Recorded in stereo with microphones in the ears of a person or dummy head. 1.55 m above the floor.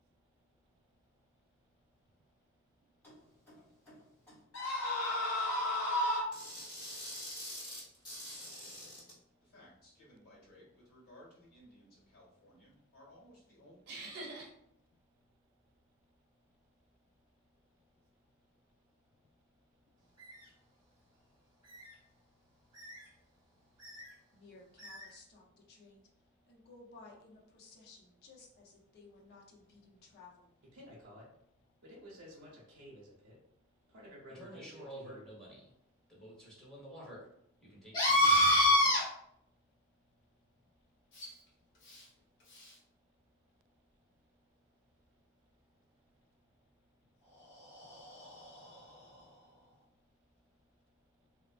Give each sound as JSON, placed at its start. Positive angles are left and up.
{"t": 3.0, "sound": "keys jangling", "side_deg": 10, "distance_m": 1.1}
{"t": 4.5, "sound": "a scream", "side_deg": 75, "distance_m": 0.6}
{"t": 6.3, "sound": "crushing", "side_deg": 25, "distance_m": 1.5}
{"t": 9.4, "sound": "a man speaking", "side_deg": 55, "distance_m": 1.7}
{"t": 13.9, "sound": "laughter", "side_deg": -55, "distance_m": 1.0}
{"t": 20.0, "sound": "a bird", "side_deg": -20, "distance_m": 0.9}
{"t": 24.3, "sound": "a woman speaking", "side_deg": 55, "distance_m": 0.7}
{"t": 30.6, "sound": "a man speaking", "side_deg": -70, "distance_m": 0.7}
{"t": 34.3, "sound": "a man speaking", "side_deg": 5, "distance_m": 1.1}
{"t": 37.9, "sound": "a scream", "side_deg": 25, "distance_m": 2.0}
{"t": 41.1, "sound": "a splash", "side_deg": 65, "distance_m": 1.1}
{"t": 47.2, "sound": "breathing", "side_deg": 50, "distance_m": 1.9}